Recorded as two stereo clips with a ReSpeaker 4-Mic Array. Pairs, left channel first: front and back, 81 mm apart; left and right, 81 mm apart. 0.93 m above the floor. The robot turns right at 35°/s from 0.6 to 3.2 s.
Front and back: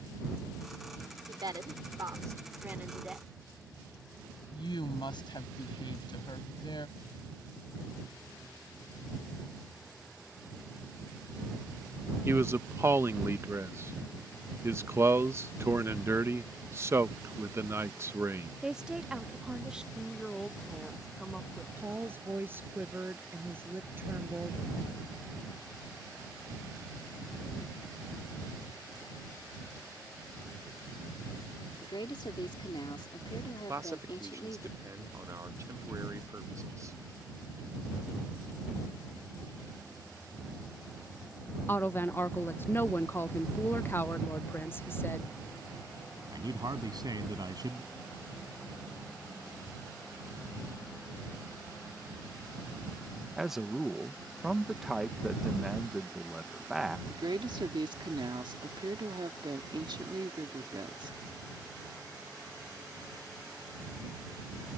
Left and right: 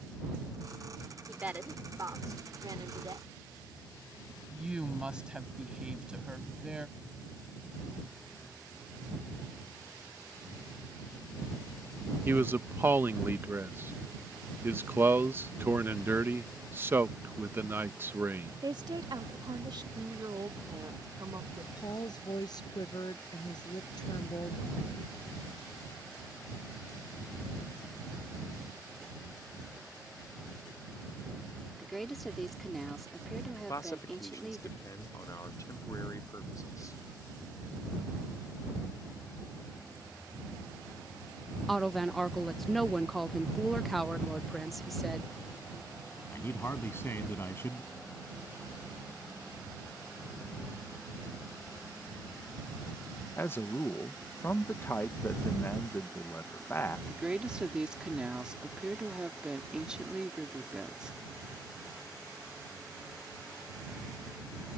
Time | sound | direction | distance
1.3 | a woman speaking | 165° right | ?
4.5 | a woman speaking | 10° right | ?
12.2 | a man speaking | 140° right | ?
18.6 | a woman speaking | 100° right | ?
19.9 | a woman speaking | 85° right | ?
21.7 | a woman speaking | 115° left | ?
31.8 | a woman speaking | straight ahead | ?
33.7 | a man speaking | 135° left | ?
41.7 | a woman speaking | straight ahead | ?
46.3 | a man speaking | 150° left | ?
53.4 | a man speaking | 100° left | ?
57.1 | a woman speaking | 170° right | ?